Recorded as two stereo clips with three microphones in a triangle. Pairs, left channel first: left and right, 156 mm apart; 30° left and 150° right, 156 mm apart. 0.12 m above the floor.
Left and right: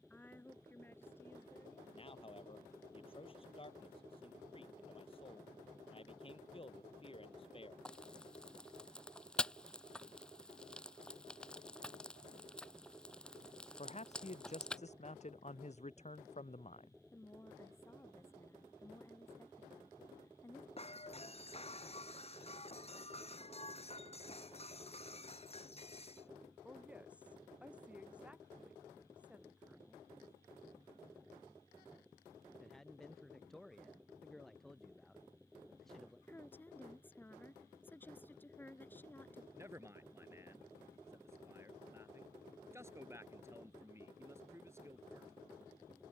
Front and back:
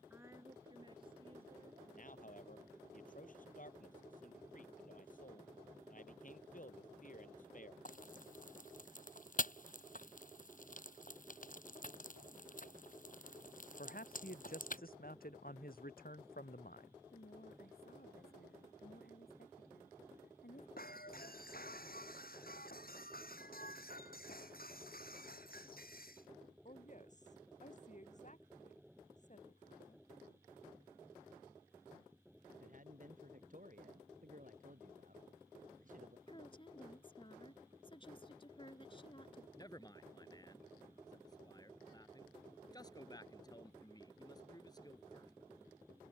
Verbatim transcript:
I hope your majesty is there. Now, however, the atrocious darkness seemed to creep into my soul, and I became filled with fear and despair. Perhaps he had just dismounted on his return from the mine. The more I saw of this man, the more I respected him. And this... Oh yes, I see exactly, said the colonel. If it hadn't been for Victoria, the girl I told you about, I should have... Her attendants, however, suggested to her that she ought to... Never mind, my man, said the squire, laughing. Just go back and tell him from me he must prove his skill first.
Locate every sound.
0.1 s a woman speaking: 155° left; by 1.8 s 165° left
1.9 s a man speaking: 40° left
7.8 s frying: 5° left
13.8 s a man speaking: 45° left
17.1 s a woman speaking: 15° left
20.8 s breaking glass: 40° left
26.6 s a woman speaking: 10° right
32.6 s a man speaking: 175° left
36.3 s a woman speaking: 25° left
39.6 s a man speaking: 25° right